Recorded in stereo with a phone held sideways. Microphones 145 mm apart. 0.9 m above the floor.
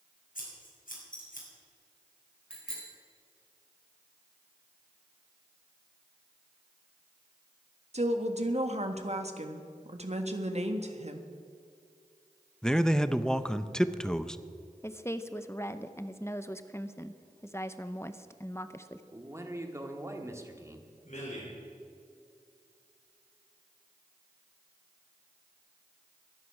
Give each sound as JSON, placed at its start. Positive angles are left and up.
{"t": 0.3, "sound": "scissors", "side_deg": 70, "distance_m": 6.0}
{"t": 2.5, "sound": "a bicycle bell", "side_deg": 5, "distance_m": 6.0}
{"t": 7.9, "sound": "a woman speaking", "side_deg": -50, "distance_m": 1.5}
{"t": 12.6, "sound": "a man speaking", "side_deg": 5, "distance_m": 0.6}
{"t": 14.8, "sound": "a woman speaking", "side_deg": 20, "distance_m": 0.7}
{"t": 19.1, "sound": "a man speaking", "side_deg": -20, "distance_m": 1.8}
{"t": 21.1, "sound": "a man speaking", "side_deg": 55, "distance_m": 4.0}